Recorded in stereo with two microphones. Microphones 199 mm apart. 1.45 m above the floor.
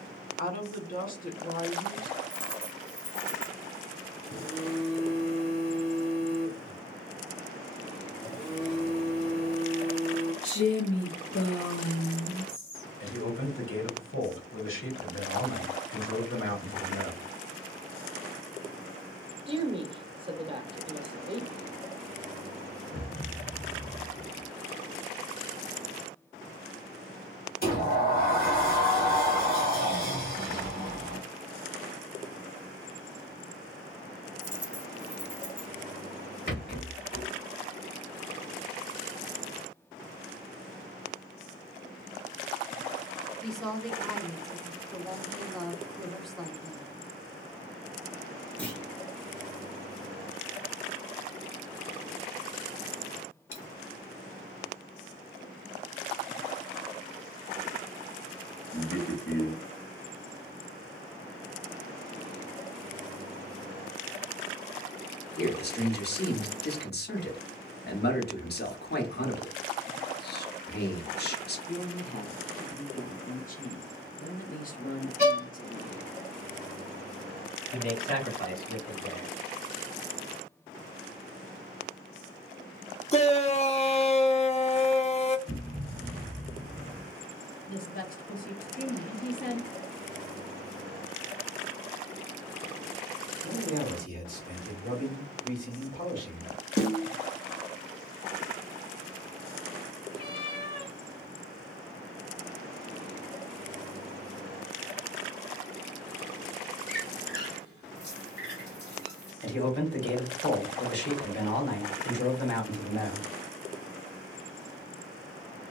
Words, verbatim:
Out of the dust it rises. Jimmy Bones. And he opened the gate of the fold where the sheep had been all night and drove them out into the meadow. Dear me, said the doctor innocently. He saw the eyes of the one he loved quiver slightly. Here the stranger seemed disconcerted and muttered to himself quite audibly. Strange. Spirit of heaven. Let him at least run into me. And make sacrifice with him there. This vexed Pussy extremely, and he said, many hours he had spent in rubbing, greasing, and polishing them. And he opened the gate of the fold where the sheep had been all night and drove them out into the meadow.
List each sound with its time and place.
0.4 s a woman speaking: 40° left (ahead or behind), 0.7 m
2.3 s a dropped coin: 25° left (ahead or behind), 1.5 m
4.2 s a phone buzzing: 45° left (ahead or behind), 1.9 m
10.4 s a woman speaking: 65° left (ahead or behind), 0.5 m
13.0 s a man speaking: 75° left (ahead or behind), 1.2 m
19.5 s a woman speaking: 25° right (ahead or behind), 0.7 m
22.9 s a thud: 30° left (ahead or behind), 0.8 m
27.6 s a sliding door: 45° left (ahead or behind), 1.3 m
34.4 s a dropped coin: 10° left (ahead or behind), 1.5 m
36.5 s a rattle: 50° left (ahead or behind), 1.6 m
43.4 s a woman speaking: centre (ahead or behind), 0.7 m
48.6 s a clunk: 10° left (ahead or behind), 1.8 m
53.5 s a dropped coin: 10° right (ahead or behind), 0.7 m
58.7 s a man speaking: 60° left (ahead or behind), 0.8 m
65.4 s a man speaking: 50° left (ahead or behind), 0.9 m
71.7 s a man speaking: 40° left (ahead or behind), 0.9 m
75.2 s a violin: 40° left (ahead or behind), 2.0 m
77.7 s a man speaking: 45° left (ahead or behind), 1.8 m
83.1 s a shout: 30° left (ahead or behind), 0.5 m
85.5 s a thud: 50° left (ahead or behind), 1.5 m
87.7 s a woman speaking: 40° left (ahead or behind), 0.7 m
93.4 s a man speaking: 45° left (ahead or behind), 1.6 m
96.8 s a snare drum: 50° left (ahead or behind), 1.0 m
100.2 s a cat meowing: 25° right (ahead or behind), 0.8 m
106.9 s a squeak: 55° left (ahead or behind), 0.9 m
109.4 s a man speaking: 60° left (ahead or behind), 1.3 m